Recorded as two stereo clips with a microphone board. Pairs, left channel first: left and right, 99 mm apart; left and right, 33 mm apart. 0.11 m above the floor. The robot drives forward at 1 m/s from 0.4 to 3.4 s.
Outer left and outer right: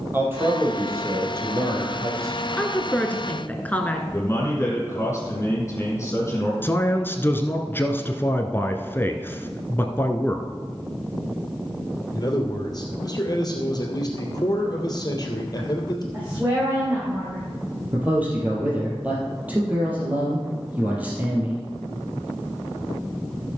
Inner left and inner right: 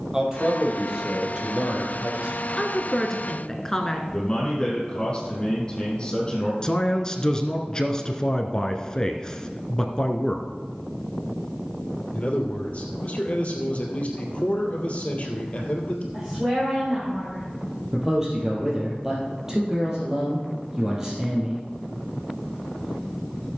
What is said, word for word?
I'll probably to to learn how to s I prefer to think that Conrad The money that it costs to maintain such an or Science does not justify by faith, but by work. In other words, Mister Edison was at least a quarter of a century ahead of the I swear I am not, Margaret. Proposed to go with her, but two girls alone, you understand me.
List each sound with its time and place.
0.1 s a man speaking: 20° right (ahead or behind), 4 m; by 2.4 s 35° right (ahead or behind), 2.5 m
2.5 s a woman speaking: 15° left (ahead or behind), 1.9 m
4.1 s a man speaking: 25° left (ahead or behind), 5 m
6.6 s a man speaking: 20° left (ahead or behind), 1.1 m
12.1 s a man speaking: 40° left (ahead or behind), 2.5 m
16.1 s a woman speaking: 15° right (ahead or behind), 6 m
17.9 s a man speaking: 15° right (ahead or behind), 3 m